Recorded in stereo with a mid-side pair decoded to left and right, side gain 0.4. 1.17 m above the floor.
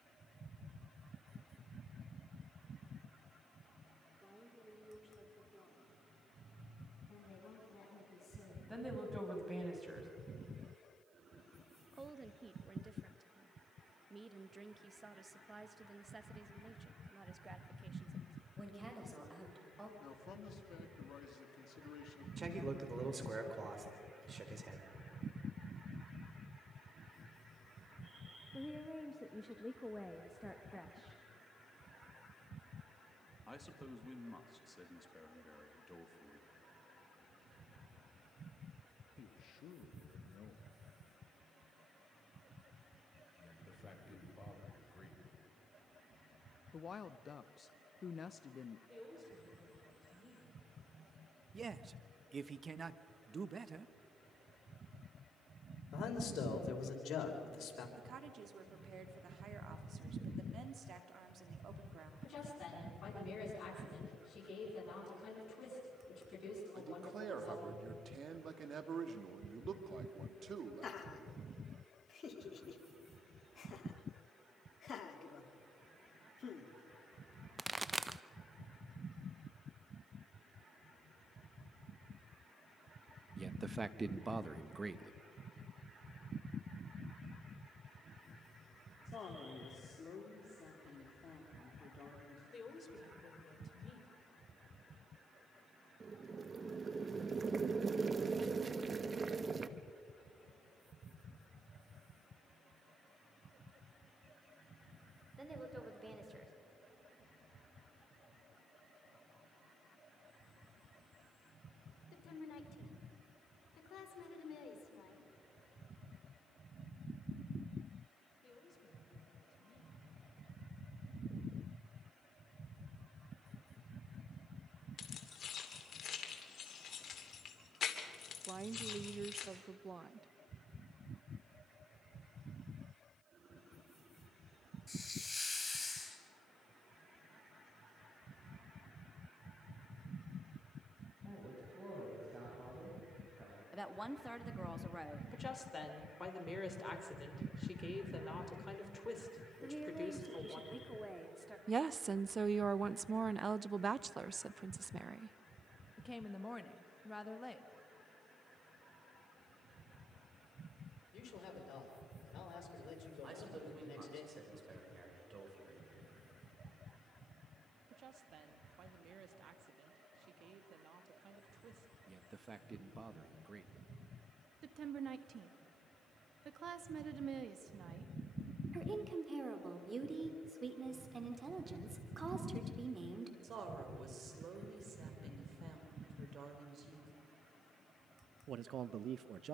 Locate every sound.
4.2 s a woman speaking: 5° right, 3.5 m
7.1 s a woman speaking: 50° left, 8.5 m
8.7 s a woman speaking: 10° right, 7 m
11.9 s a woman speaking: 35° right, 1.3 m
18.6 s a woman speaking: 20° right, 7 m
20.0 s a man speaking: 65° left, 3 m
22.4 s a man speaking: 40° right, 4 m
28.5 s a woman speaking: 10° left, 1.6 m
33.5 s a man speaking: 10° left, 2.5 m
39.2 s a man speaking: 70° left, 1.0 m
43.4 s a man speaking: 25° left, 5.5 m
46.7 s a woman speaking: 50° left, 0.6 m
48.9 s a woman speaking: 5° left, 5.5 m
51.5 s a man speaking: 45° right, 1.0 m
55.9 s a man speaking: 70° left, 3.5 m
58.0 s a woman speaking: 70° right, 2.5 m
62.2 s a woman speaking: 55° left, 9.5 m
66.8 s a man speaking: 60° right, 2.5 m
70.8 s laughter: 55° left, 3.5 m
77.6 s a pop: 25° right, 0.9 m
83.4 s a man speaking: 30° right, 1.1 m
89.0 s a woman speaking: 50° left, 3.5 m
92.5 s a woman speaking: 40° left, 4.5 m
96.0 s boiling: 40° right, 1.0 m
105.4 s a woman speaking: 25° right, 4.5 m
112.1 s a woman speaking: 70° left, 5 m
118.4 s a woman speaking: 45° left, 5 m
125.0 s keys jangling: 60° left, 2.5 m
128.5 s a woman speaking: 40° right, 0.7 m
134.9 s a hiss: 20° left, 3.5 m
141.2 s a man speaking: 40° right, 8.5 m
143.7 s a woman speaking: straight ahead, 1.6 m
145.3 s a woman speaking: 25° left, 3.5 m
149.6 s a woman speaking: 15° right, 3 m
151.7 s a woman speaking: 40° right, 0.6 m
156.0 s a woman speaking: 15° left, 1.6 m
161.1 s a man speaking: 65° left, 5.5 m
163.2 s a man speaking: 45° right, 6.5 m
167.9 s a woman speaking: 70° right, 1.6 m
172.1 s a man speaking: 40° right, 1.7 m
174.6 s a woman speaking: 65° right, 1.7 m
178.7 s a woman speaking: 40° right, 3 m
183.4 s a woman speaking: 60° right, 4.5 m
188.5 s a man speaking: 65° right, 0.5 m